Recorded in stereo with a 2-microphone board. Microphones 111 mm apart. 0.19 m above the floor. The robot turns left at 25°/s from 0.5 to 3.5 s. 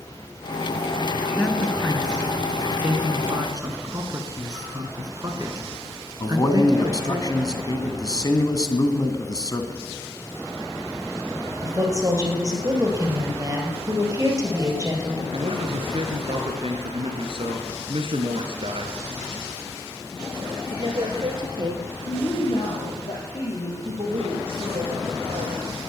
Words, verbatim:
Captain Prince, taking the thoughts of hopelessness from his bucket, avoiding the obstructions aided the sinuous movement of the serpent. The foot soldier was a good-looking young man who appeared to be a gentleman. So, Mister Morris died.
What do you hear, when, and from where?
1.4 s a man speaking: 10° left (ahead or behind), 2.5 m; by 7.2 s 35° right (ahead or behind), 2.5 m
6.2 s a man speaking: 35° left (ahead or behind), 1.7 m
11.6 s a woman speaking: 30° right (ahead or behind), 4.5 m
15.3 s a man speaking: 60° right (ahead or behind), 2.5 m
20.7 s a woman speaking: 45° right (ahead or behind), 3.5 m
22.1 s a woman speaking: 70° left (ahead or behind), 4.5 m
23.9 s a woman speaking: 65° right (ahead or behind), 4 m